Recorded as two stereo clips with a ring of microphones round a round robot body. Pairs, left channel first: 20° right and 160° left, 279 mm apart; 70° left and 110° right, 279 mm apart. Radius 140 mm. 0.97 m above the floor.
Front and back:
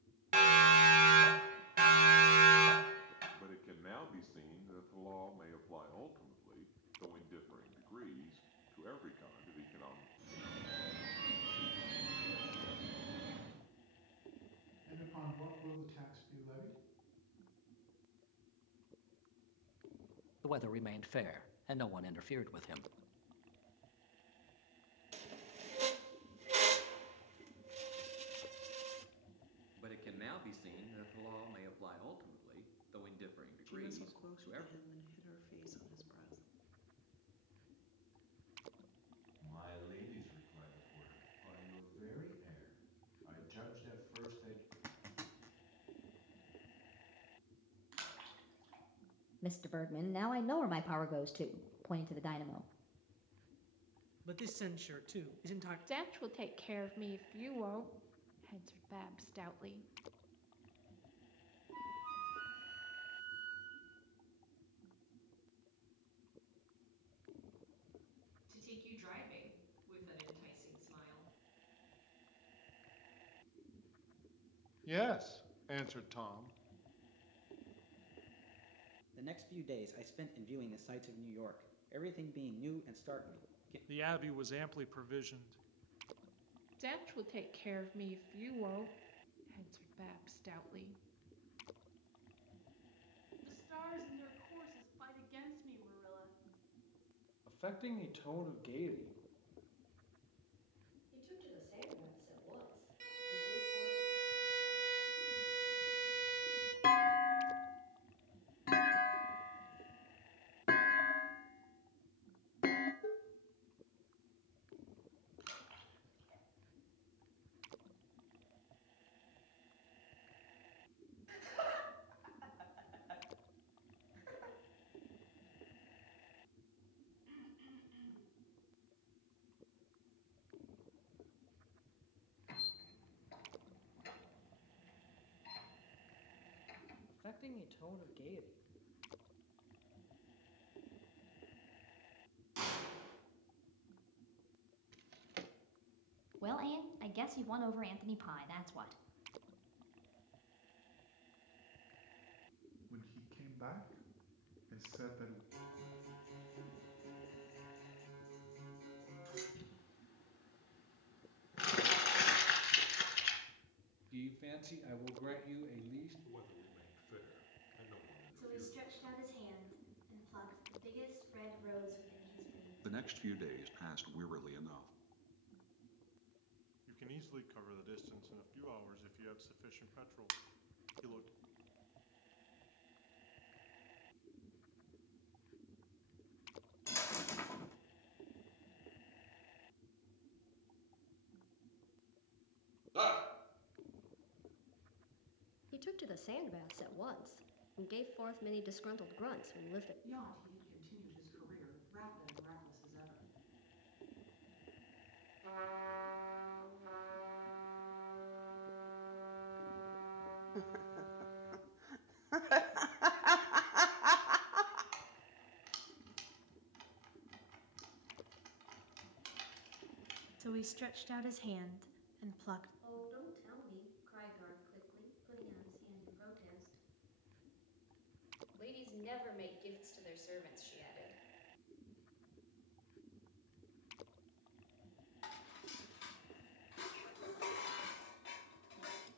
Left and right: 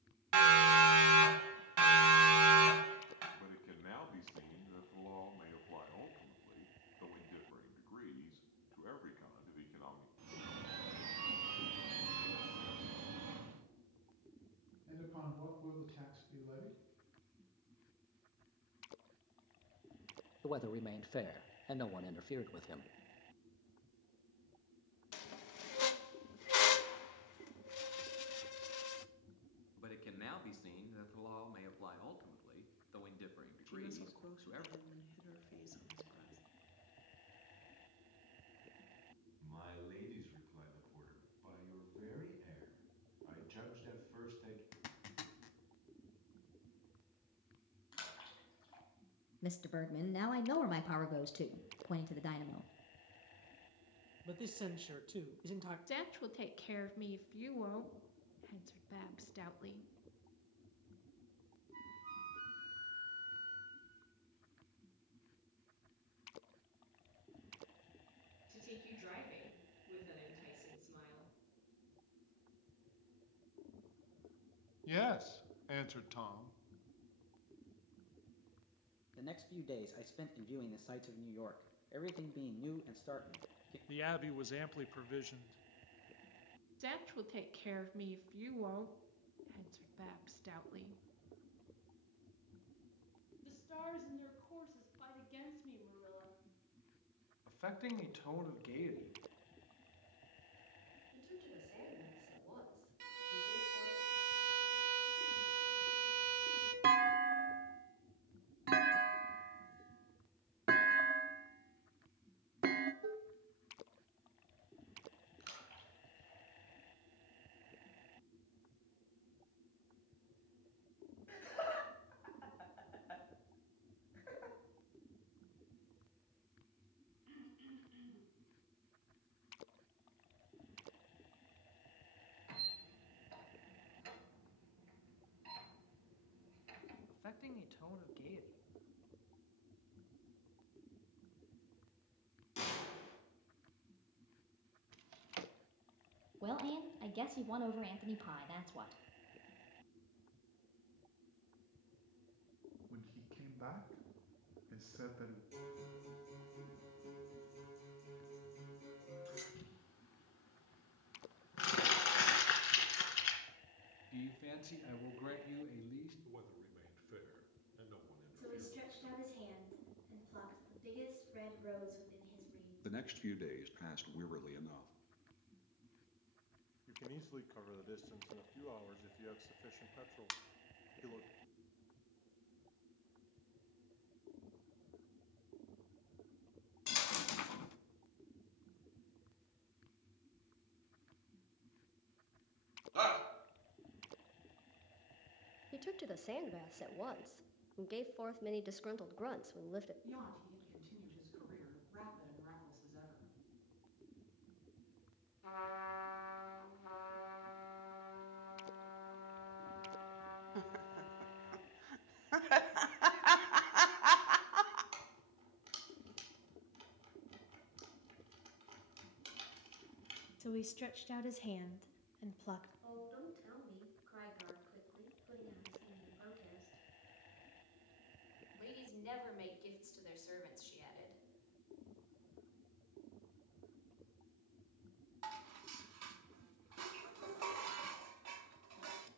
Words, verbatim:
But it can now be seen that the law may apply ultimately, though in differing degrees, to every kind of economic. And upon what will the tax be levied? The weather remained fair, and no one interfered with him. But it can now be seen that the law may apply ultimately, though in differing degrees. Gina got closer to, to him and hid her face on his breast. My ladies, replied the porter, by your very air, I judged at first that... Mister Bergman, now I know where my power goes to, pointing to the dynamo. But this censure, too, is entirely... Zetch will take care of me if you won't, answered Babs stoutly. To take you driving, with an enticing smile. Yes, answered Tom. The next few days I spent in viewing the sights of New York, everything being new and startling. The Abbey was amply provisioned. Zetch will take care of me if you won't, answered Babs stoutly. The stars in their courses plied against me, Marilla. Affecting the tone of gaiety. He took to the sandwoods at once. He gave forth... Affecting a tone of gaiety. Well, Anne, I guess you won over Anthony Pye, that's what. When he came back, it said that... It... Do you fancy I will grant you a lease? The weather remained fair, and no one interfered. So he stretched out his hand and plucked the biggest red rose within his reach. The next few days passed wearily enough. You can easily cover the distance in a few hours if you have sufficient petrol. He looked. He took to the sand baths at once, and gave forth many disgruntled grunts when lifted. Beyond, he had continued his career, rapid and reckless as ever. So he stretched out his hand and plucked. Oh, don't tell me, cried Garth quickly, putting out his hand in protest. Ladies never make gifts to their servants, she added.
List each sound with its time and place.
0.3 s a siren: 135° right, 4 m; by 3.2 s 145° right, 6 m
3.3 s a man speaking: 65° left, 1.3 m
10.2 s a phone ringing: 145° right, 1.3 m
14.9 s a man speaking: 175° left, 5 m
20.4 s a man speaking: 10° right, 0.6 m
25.1 s a squeak: 90° left, 0.6 m
29.8 s a man speaking: 105° left, 1.3 m
33.7 s a woman speaking: 25° left, 1.9 m
39.4 s a man speaking: 125° right, 6.5 m
44.7 s a zipper: 75° left, 1.0 m
47.9 s a splash: 140° left, 5 m
49.4 s a woman speaking: 60° left, 0.7 m
54.2 s a man speaking: 175° right, 0.9 m
55.9 s a woman speaking: 75° left, 0.9 m
61.7 s a flute: 175° right, 1.2 m
68.5 s a woman speaking: 175° right, 8.5 m
74.9 s a man speaking: 65° left, 0.9 m
79.2 s a man speaking: 125° left, 0.8 m
83.9 s a man speaking: 115° left, 0.6 m
86.8 s a woman speaking: 150° right, 1.1 m
93.5 s a woman speaking: 135° left, 2.5 m
97.5 s a man speaking: 50° left, 1.7 m
101.1 s a woman speaking: 135° right, 7 m
103.0 s a violin: 140° right, 1.2 m
106.8 s a clunk: 70° right, 0.6 m
113.0 s dishes clattering: 75° right, 1.7 m
115.4 s a splash: 170° right, 6 m
121.3 s laughter: 150° left, 5.5 m
127.3 s throat clearing: straight behind, 8 m
132.5 s a squeak: 75° right, 2.5 m
137.1 s a man speaking: 45° left, 1.2 m
142.6 s a gunshot: 135° left, 5.5 m
144.9 s a drawer: 145° right, 0.6 m
146.4 s a woman speaking: 175° left, 1.5 m
152.9 s a man speaking: 155° right, 1.5 m
155.5 s a guitar: straight behind, 7.5 m
159.6 s crumpling: 30° left, 3 m
164.1 s a man speaking: 105° left, 2 m
166.2 s a man speaking: 65° right, 2.5 m
168.4 s a woman speaking: 175° right, 8.5 m
172.8 s a man speaking: 125° left, 1.1 m
176.9 s a man speaking: 145° left, 1.1 m
180.3 s a ringtone: 155° left, 0.8 m
186.9 s a dropped coin: 60° left, 0.6 m
192.9 s a shout: 130° right, 2.5 m
195.7 s a woman speaking: 20° right, 1.0 m
200.0 s a woman speaking: 155° right, 9.5 m
205.4 s a trumpet: 105° left, 2 m
210.6 s laughter: 125° right, 0.9 m
214.9 s keys jangling: 175° left, 2.5 m
220.4 s a woman speaking: 125° left, 1.0 m
222.8 s a woman speaking: 155° right, 5 m
228.6 s a woman speaking: 40° left, 4 m
235.2 s dishes clattering: 75° right, 1.2 m